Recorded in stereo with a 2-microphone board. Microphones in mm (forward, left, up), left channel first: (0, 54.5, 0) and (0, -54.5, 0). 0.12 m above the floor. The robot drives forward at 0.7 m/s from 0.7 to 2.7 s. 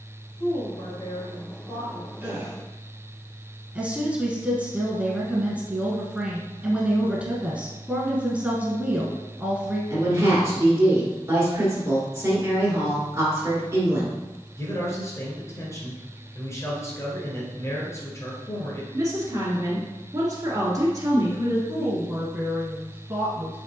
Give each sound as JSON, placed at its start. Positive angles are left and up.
{"t": 0.4, "sound": "a woman speaking", "side_deg": 40, "distance_m": 1.4}
{"t": 2.2, "sound": "a gasp", "side_deg": -20, "distance_m": 1.9}
{"t": 3.8, "sound": "a woman speaking", "side_deg": -10, "distance_m": 1.1}
{"t": 9.9, "sound": "a woman speaking", "side_deg": -30, "distance_m": 1.8}
{"t": 14.6, "sound": "a man speaking", "side_deg": 30, "distance_m": 1.6}
{"t": 18.9, "sound": "a woman speaking", "side_deg": -35, "distance_m": 1.5}
{"t": 21.7, "sound": "a woman speaking", "side_deg": -20, "distance_m": 1.1}